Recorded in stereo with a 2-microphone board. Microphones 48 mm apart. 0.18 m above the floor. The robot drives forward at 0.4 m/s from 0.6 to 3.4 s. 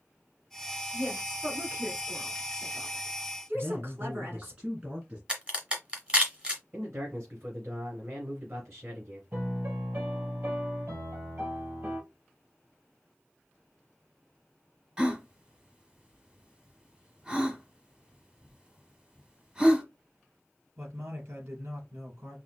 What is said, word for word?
Yes, but look here, Squirrel, said Robert. You're then, so clever at it. It's too dark to... In the darkness before the dawn, the man moved about the shed again. But Monica did not know carpet.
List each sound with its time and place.
0.9 s a woman speaking: 35° right (ahead or behind), 2 m; by 4.5 s 50° right (ahead or behind), 1.7 m
3.5 s a man speaking: 25° right (ahead or behind), 2 m
5.3 s a crack: 20° right (ahead or behind), 1.3 m
6.7 s a man speaking: 45° right (ahead or behind), 3.5 m
9.3 s a piano: 50° right (ahead or behind), 3.5 m
15.0 s a gasp: 20° right (ahead or behind), 0.9 m
20.8 s a man speaking: 55° right (ahead or behind), 3.5 m